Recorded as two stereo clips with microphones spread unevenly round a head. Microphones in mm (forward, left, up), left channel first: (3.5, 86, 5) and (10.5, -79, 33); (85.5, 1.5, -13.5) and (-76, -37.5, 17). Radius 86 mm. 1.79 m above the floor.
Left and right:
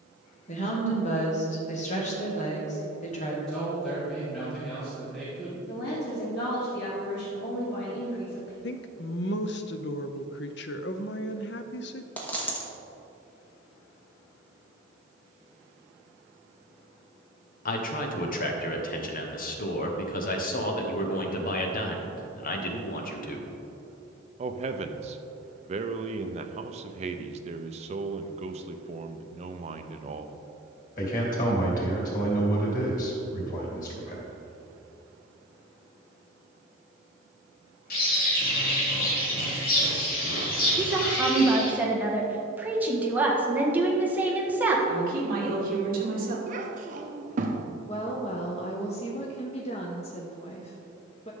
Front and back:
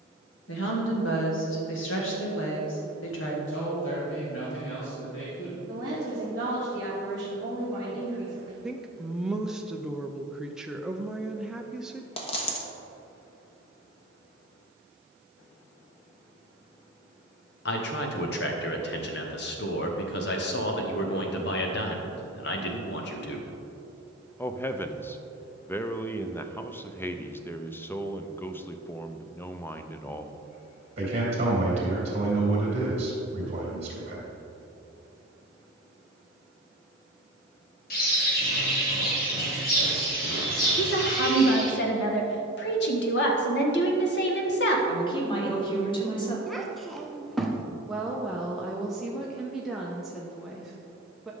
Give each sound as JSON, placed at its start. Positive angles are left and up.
{"t": 0.5, "sound": "a woman speaking", "azimuth_deg": 40, "distance_m": 2.0}
{"t": 3.5, "sound": "a man speaking", "azimuth_deg": 0, "distance_m": 1.8}
{"t": 5.7, "sound": "a woman speaking", "azimuth_deg": 125, "distance_m": 2.5}
{"t": 8.6, "sound": "a woman speaking", "azimuth_deg": 115, "distance_m": 0.6}
{"t": 12.2, "sound": "a dropped coin", "azimuth_deg": 0, "distance_m": 1.1}
{"t": 17.6, "sound": "a man speaking", "azimuth_deg": 50, "distance_m": 1.2}
{"t": 24.4, "sound": "a man speaking", "azimuth_deg": -70, "distance_m": 0.5}
{"t": 31.0, "sound": "a man speaking", "azimuth_deg": 135, "distance_m": 3.0}
{"t": 37.9, "sound": "a bird", "azimuth_deg": 55, "distance_m": 3.0}
{"t": 40.8, "sound": "a woman speaking", "azimuth_deg": -10, "distance_m": 1.5}
{"t": 44.9, "sound": "a woman speaking", "azimuth_deg": -50, "distance_m": 2.5}
{"t": 46.5, "sound": "a child speaking", "azimuth_deg": -85, "distance_m": 0.9}
{"t": 47.9, "sound": "a woman speaking", "azimuth_deg": 130, "distance_m": 0.8}